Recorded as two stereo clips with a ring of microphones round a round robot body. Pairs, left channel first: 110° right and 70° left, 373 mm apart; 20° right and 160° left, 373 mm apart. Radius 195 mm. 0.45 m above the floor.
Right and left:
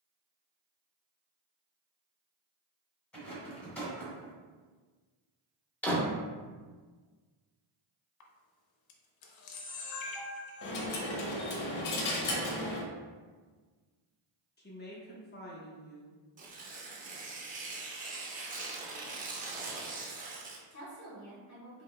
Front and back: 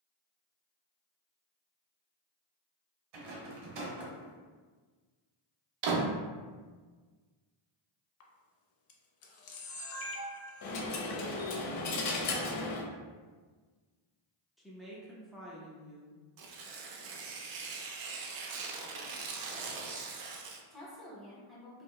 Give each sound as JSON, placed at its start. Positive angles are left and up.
{"t": 3.1, "sound": "a rattle", "azimuth_deg": 160, "distance_m": 1.2}
{"t": 5.8, "sound": "a door slam", "azimuth_deg": 160, "distance_m": 0.7}
{"t": 8.2, "sound": "a camera shutter", "azimuth_deg": -75, "distance_m": 0.6}
{"t": 10.6, "sound": "a dropped coin", "azimuth_deg": -70, "distance_m": 0.7}
{"t": 14.6, "sound": "a woman speaking", "azimuth_deg": -115, "distance_m": 0.9}
{"t": 16.4, "sound": "tearing paper", "azimuth_deg": 135, "distance_m": 0.6}
{"t": 20.7, "sound": "a woman speaking", "azimuth_deg": -110, "distance_m": 1.7}